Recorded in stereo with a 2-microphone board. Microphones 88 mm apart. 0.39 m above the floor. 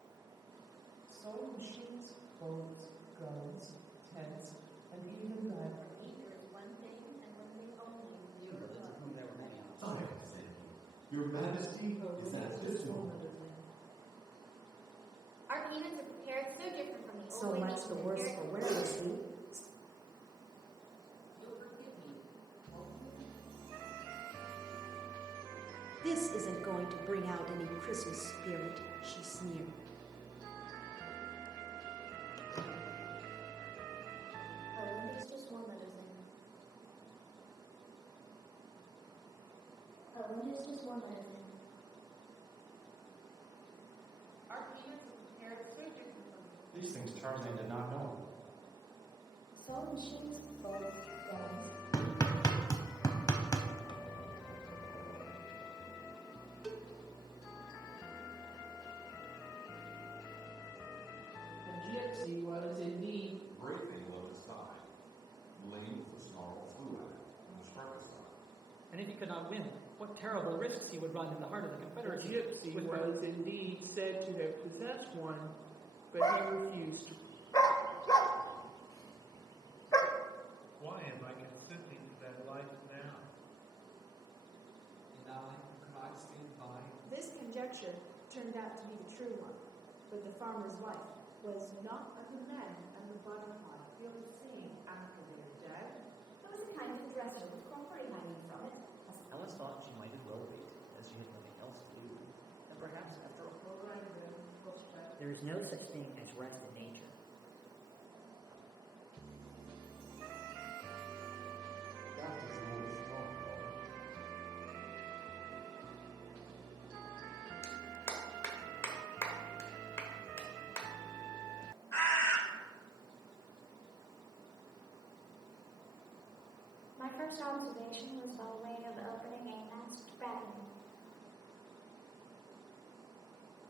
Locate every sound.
1.1 s a woman speaking: 25° right (ahead or behind), 2.5 m
5.8 s a woman speaking: 25° right (ahead or behind), 1.9 m
8.3 s a man speaking: 40° left (ahead or behind), 1.0 m
9.8 s a man speaking: 70° left (ahead or behind), 3.5 m
12.0 s a woman speaking: 35° left (ahead or behind), 0.9 m
15.5 s a woman speaking: 20° right (ahead or behind), 1.5 m
17.3 s a woman speaking: 30° right (ahead or behind), 1.1 m
18.6 s a sneeze: 45° left (ahead or behind), 1.2 m
21.4 s a woman speaking: 65° left (ahead or behind), 2 m
26.0 s a woman speaking: 5° right (ahead or behind), 0.9 m
32.4 s a drawer: 45° left (ahead or behind), 0.7 m
34.8 s a woman speaking: 40° right (ahead or behind), 1.3 m
40.1 s a woman speaking: 65° left (ahead or behind), 3.5 m
44.5 s a woman speaking: 15° right (ahead or behind), 2 m
46.7 s a man speaking: 15° right (ahead or behind), 2 m
49.6 s a woman speaking: 55° left (ahead or behind), 1.7 m
51.9 s hammering: 45° left (ahead or behind), 0.8 m
53.9 s a squeak: 60° left (ahead or behind), 0.6 m
56.6 s a cowbell: centre (ahead or behind), 1.1 m
61.6 s a woman speaking: 15° left (ahead or behind), 3 m
63.5 s a man speaking: 40° left (ahead or behind), 2.5 m
68.9 s a man speaking: 15° right (ahead or behind), 0.8 m
72.0 s a woman speaking: 20° right (ahead or behind), 0.8 m
76.2 s a dog barking: 45° left (ahead or behind), 0.6 m
80.8 s a man speaking: 20° left (ahead or behind), 1.3 m
85.1 s a man speaking: 5° right (ahead or behind), 2.5 m
87.0 s a woman speaking: 30° right (ahead or behind), 1.0 m
92.2 s a woman speaking: 40° right (ahead or behind), 1.2 m
96.4 s a woman speaking: 30° left (ahead or behind), 2 m
99.3 s a man speaking: 35° right (ahead or behind), 1.1 m
103.6 s a woman speaking: 30° left (ahead or behind), 2.5 m
105.2 s a man speaking: 20° left (ahead or behind), 0.8 m
112.2 s a man speaking: 45° right (ahead or behind), 1.2 m
117.6 s a clap: 30° left (ahead or behind), 1.1 m
121.9 s a bird: 30° left (ahead or behind), 1.5 m
127.0 s a woman speaking: 20° left (ahead or behind), 1.2 m